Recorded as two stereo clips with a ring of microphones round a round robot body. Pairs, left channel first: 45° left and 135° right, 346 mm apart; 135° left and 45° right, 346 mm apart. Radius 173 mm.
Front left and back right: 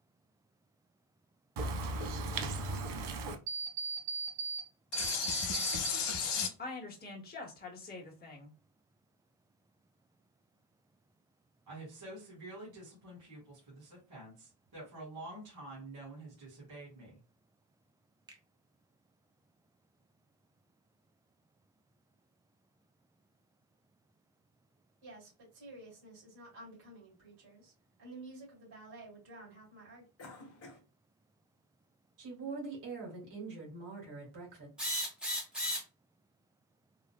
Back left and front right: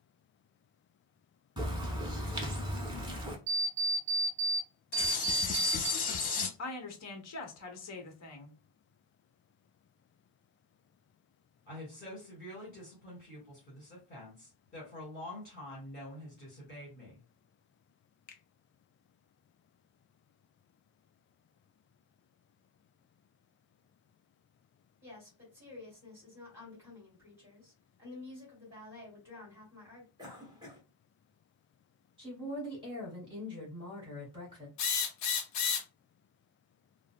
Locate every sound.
1.6 s a bird: 120° right, 0.6 m
3.5 s an alarm clock: 115° right, 1.4 m
4.9 s a bird: 65° left, 0.8 m
6.6 s a woman speaking: 105° left, 1.0 m
11.7 s a woman speaking: 165° right, 1.8 m
18.3 s a finger snap: 160° left, 0.5 m
25.0 s a woman speaking: 125° right, 2.5 m
30.2 s a cough: 30° left, 1.0 m
32.2 s a woman speaking: 120° right, 1.9 m
34.8 s a drill: 140° left, 0.8 m